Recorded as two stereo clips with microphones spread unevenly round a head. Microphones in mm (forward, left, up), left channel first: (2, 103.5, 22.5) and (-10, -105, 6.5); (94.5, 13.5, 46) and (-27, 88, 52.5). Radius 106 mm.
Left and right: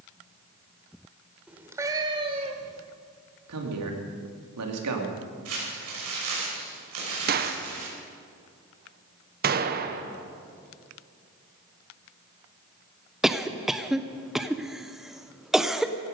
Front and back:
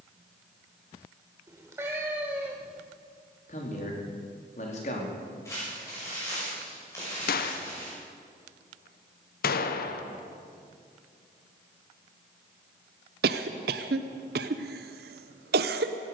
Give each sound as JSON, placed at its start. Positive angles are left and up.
{"t": 1.5, "sound": "a cat meowing", "azimuth_deg": 180, "distance_m": 1.2}
{"t": 3.5, "sound": "a man speaking", "azimuth_deg": -85, "distance_m": 2.5}
{"t": 5.5, "sound": "crumpling", "azimuth_deg": -110, "distance_m": 6.0}
{"t": 7.3, "sound": "a gunshot", "azimuth_deg": -45, "distance_m": 1.0}
{"t": 13.2, "sound": "a cough", "azimuth_deg": 175, "distance_m": 0.6}